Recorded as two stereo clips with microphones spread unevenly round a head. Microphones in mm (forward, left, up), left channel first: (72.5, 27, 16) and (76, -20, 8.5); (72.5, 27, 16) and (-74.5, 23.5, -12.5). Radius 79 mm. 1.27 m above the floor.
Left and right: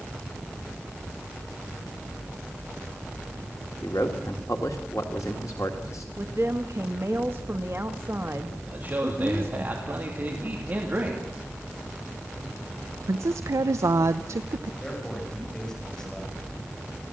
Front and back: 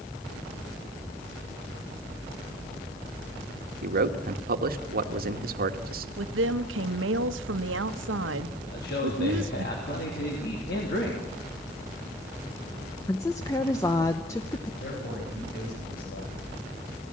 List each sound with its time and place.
3.8 s a man speaking: 155° left, 1.4 m
6.2 s a woman speaking: 160° right, 1.1 m
8.7 s a man speaking: 35° right, 3 m
13.1 s a woman speaking: 70° right, 0.6 m
14.8 s a man speaking: 20° left, 6.5 m